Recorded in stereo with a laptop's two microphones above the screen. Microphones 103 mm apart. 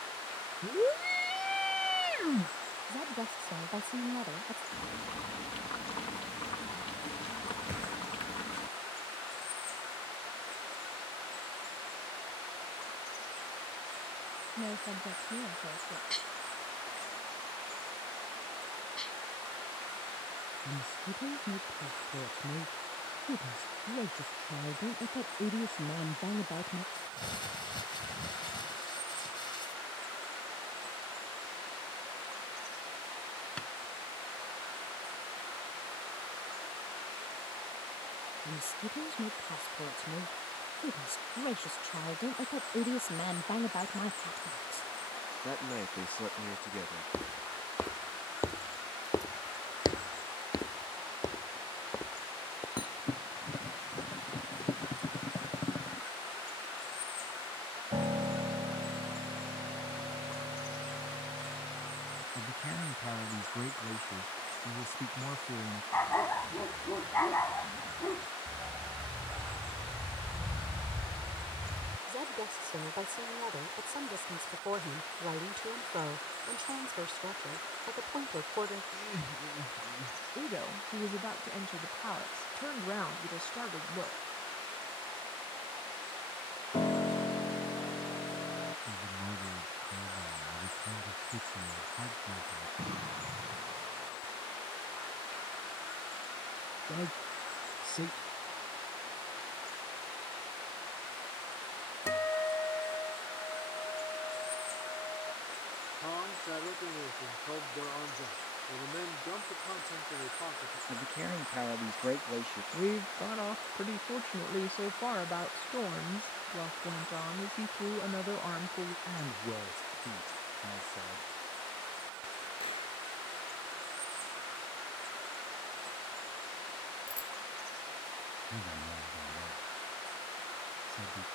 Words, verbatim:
Is that Best Song by Singing Water? That's... No subject here, folks. Mosquitoes make passports, mate. Goodness gracious, child, don't let that odious man bang about me. Mosquitoes make passports, mate. Goodness gracious, child, don't let that odious man bang about my hatbox. That night they slept near together. Of the carrying power of these great glaciers, we will speak more freely. Zed guessed so by seeing Weather at some distance before him, riding to and fro, and transverse stretcher, like a pointer quarter. Udo, who was about to enter the palace, turned round with a startled look. God, Satan. Of the carrying power of these great glaciers. We've got off pretty fortunately so far about storms, Ross went on as he threw another armful. And where's Pete? I said. Said the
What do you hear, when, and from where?
0.6 s a scream: 5° left (ahead or behind); by 2.5 s 10° left (ahead or behind)
2.9 s a woman speaking: 50° right (ahead or behind)
4.7 s boiling: 70° left (ahead or behind)
7.7 s a gunshot: 25° right (ahead or behind)
14.6 s a woman speaking: centre (ahead or behind)
16.1 s dishes clattering: 10° left (ahead or behind)
20.6 s a woman speaking: 60° left (ahead or behind)
26.9 s crumpling: 50° left (ahead or behind)
33.6 s tapping: 10° left (ahead or behind)
38.5 s a woman speaking: 65° left (ahead or behind)
45.4 s a man speaking: 15° left (ahead or behind)
47.1 s footsteps: 15° left (ahead or behind); by 52.7 s 20° left (ahead or behind)
52.8 s a thud: 50° left (ahead or behind)
57.9 s a piano: 70° right (ahead or behind)
62.4 s a man speaking: 25° left (ahead or behind)
65.9 s a dog barking: 25° left (ahead or behind)
68.5 s a dog barking: 5° left (ahead or behind)
72.1 s a woman speaking: 55° right (ahead or behind)
78.9 s laughter: centre (ahead or behind)
80.3 s a woman speaking: 10° left (ahead or behind)
86.7 s a piano: 50° left (ahead or behind)
88.8 s a man speaking: 10° left (ahead or behind)
92.8 s an explosion: 75° right (ahead or behind)
96.9 s a man speaking: 50° left (ahead or behind)
102.1 s a guitar: 25° left (ahead or behind)
106.0 s a man speaking: 35° left (ahead or behind)
110.9 s a man speaking: 10° right (ahead or behind)
112.7 s a woman speaking: 15° left (ahead or behind)
119.0 s a man speaking: 25° left (ahead or behind)
122.6 s a clap: 70° left (ahead or behind)
127.1 s a bicycle bell: 65° right (ahead or behind)
128.5 s a man speaking: 5° left (ahead or behind)